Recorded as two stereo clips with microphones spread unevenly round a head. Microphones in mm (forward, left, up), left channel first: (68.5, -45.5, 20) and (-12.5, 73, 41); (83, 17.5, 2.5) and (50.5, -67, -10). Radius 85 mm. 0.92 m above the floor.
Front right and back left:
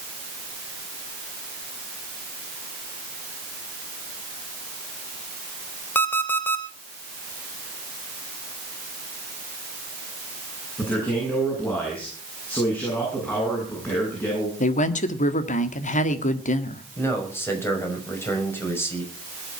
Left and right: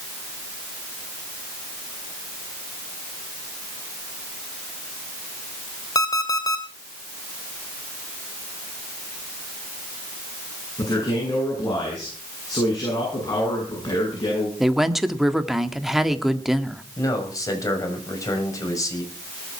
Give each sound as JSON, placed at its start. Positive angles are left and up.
{"t": 6.0, "sound": "an alarm clock", "azimuth_deg": 20, "distance_m": 3.0}
{"t": 10.8, "sound": "a man speaking", "azimuth_deg": 20, "distance_m": 9.0}
{"t": 14.6, "sound": "a woman speaking", "azimuth_deg": -25, "distance_m": 1.8}
{"t": 17.0, "sound": "a man speaking", "azimuth_deg": 20, "distance_m": 6.0}